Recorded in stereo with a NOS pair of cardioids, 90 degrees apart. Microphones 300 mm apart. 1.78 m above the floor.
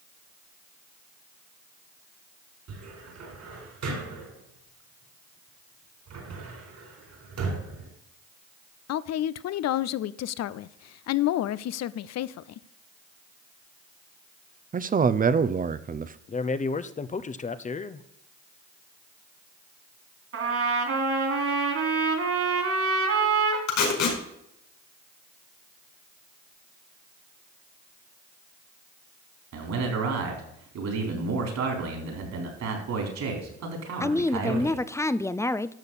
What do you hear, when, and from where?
2.7 s a cupboard door: 60° right, 4 m
8.9 s a woman speaking: 60° left, 0.5 m
14.7 s a man speaking: 30° right, 0.7 m
16.3 s a man speaking: 25° left, 0.7 m
20.3 s a trumpet: 50° right, 3 m
23.7 s tape being pulled: 70° left, 4.5 m
29.5 s a man speaking: 65° right, 4 m
34.0 s a woman speaking: 10° left, 0.5 m